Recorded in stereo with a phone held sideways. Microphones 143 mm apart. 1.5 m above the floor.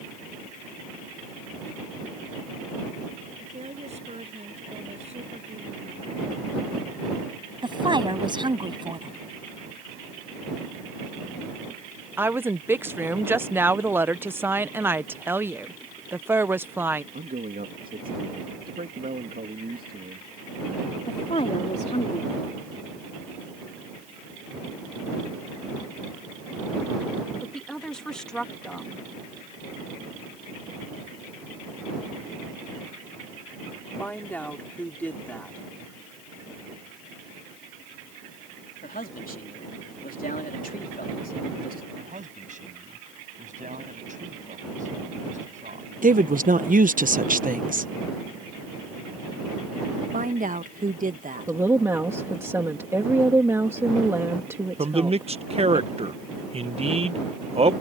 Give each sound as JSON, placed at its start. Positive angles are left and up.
{"t": 3.4, "sound": "a woman speaking", "side_deg": -50}
{"t": 7.6, "sound": "a woman speaking", "side_deg": -35}
{"t": 12.2, "sound": "a woman speaking", "side_deg": -15}
{"t": 17.1, "sound": "a man speaking", "side_deg": -90}
{"t": 21.1, "sound": "a woman speaking", "side_deg": 50}
{"t": 27.4, "sound": "a woman speaking", "side_deg": 5}
{"t": 34.0, "sound": "a woman speaking", "side_deg": 10}
{"t": 38.8, "sound": "a man speaking", "side_deg": 80}
{"t": 42.0, "sound": "a man speaking", "side_deg": -65}
{"t": 46.0, "sound": "a woman speaking", "side_deg": -70}
{"t": 50.1, "sound": "a woman speaking", "side_deg": -70}
{"t": 51.5, "sound": "a woman speaking", "side_deg": -20}
{"t": 54.8, "sound": "a man speaking", "side_deg": -45}